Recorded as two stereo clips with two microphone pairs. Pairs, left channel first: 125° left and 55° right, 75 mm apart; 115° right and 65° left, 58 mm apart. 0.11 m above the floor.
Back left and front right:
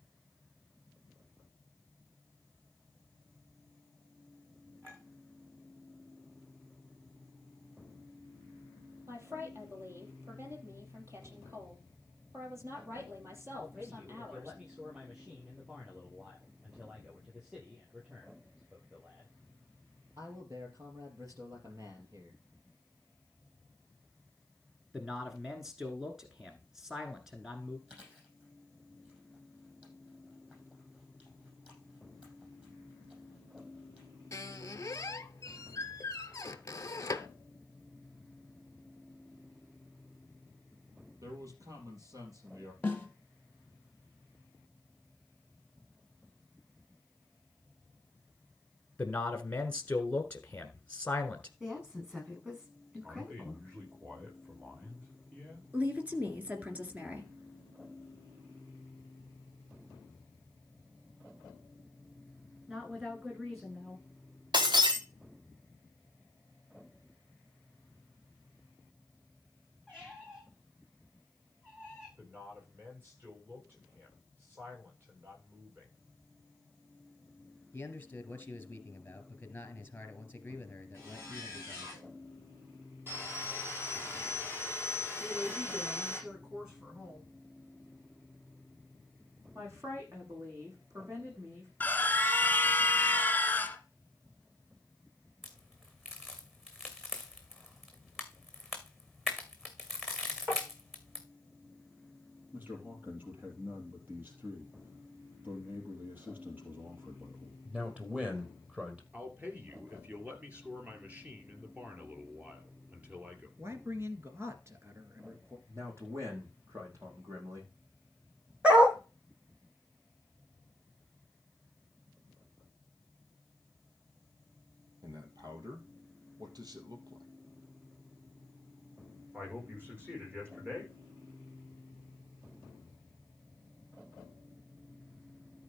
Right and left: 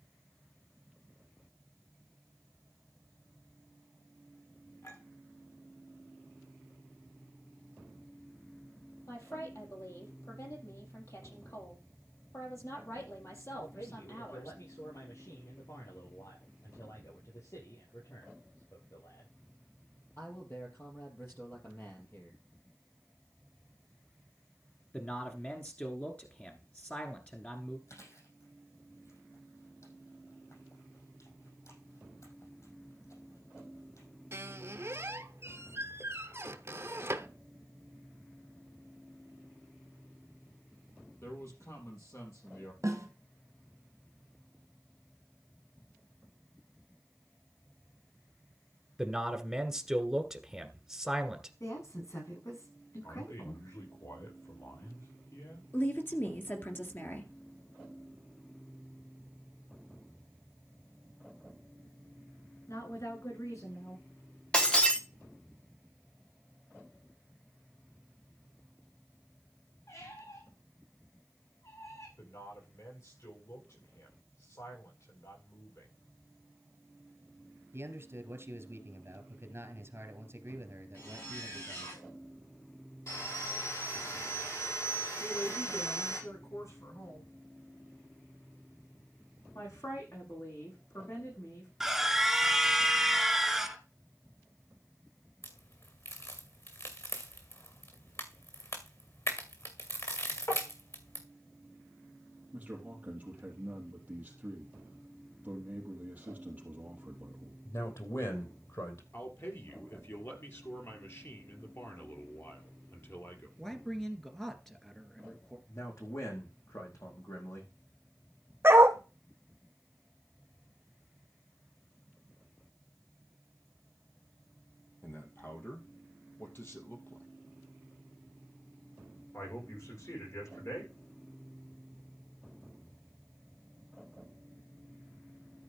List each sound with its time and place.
4.8 s a clink: 115° right, 7.5 m
9.1 s a woman speaking: 100° right, 3.5 m
13.5 s a man speaking: 135° right, 8.5 m
20.2 s a man speaking: 85° right, 3.5 m
24.9 s a man speaking: 130° right, 1.3 m
27.9 s chewing: 130° right, 5 m
34.3 s a squeak: 90° left, 0.8 m
41.2 s a man speaking: 90° right, 4 m
42.8 s a snare drum: 55° left, 3 m
49.0 s a man speaking: 140° left, 1.2 m
51.6 s a woman speaking: 130° right, 8 m
53.0 s a man speaking: 115° right, 9 m
55.7 s a woman speaking: 110° right, 2 m
62.7 s a woman speaking: 130° right, 8 m
64.5 s breaking glass: 40° right, 1.5 m
69.9 s a squeak: 130° right, 5.5 m
72.2 s a man speaking: 115° right, 9.5 m
77.7 s a man speaking: 70° left, 2 m
80.9 s a zipper: 105° right, 5.5 m
83.1 s sawing: 110° right, 4.5 m
85.2 s a woman speaking: 130° right, 7.5 m
89.5 s a woman speaking: 100° right, 6.5 m
91.8 s a scream: 140° left, 1.6 m
95.4 s a crack: 135° right, 2.5 m
100.5 s tapping: 115° right, 7 m
102.5 s a man speaking: 10° left, 3 m
107.7 s a man speaking: 130° right, 3 m
109.1 s a man speaking: 120° right, 2.5 m
113.6 s a man speaking: 35° right, 1.6 m
115.7 s a man speaking: 100° right, 4.5 m
118.6 s a dog barking: 25° left, 1.6 m
125.0 s a man speaking: 75° right, 2.5 m
129.3 s a man speaking: 115° right, 7 m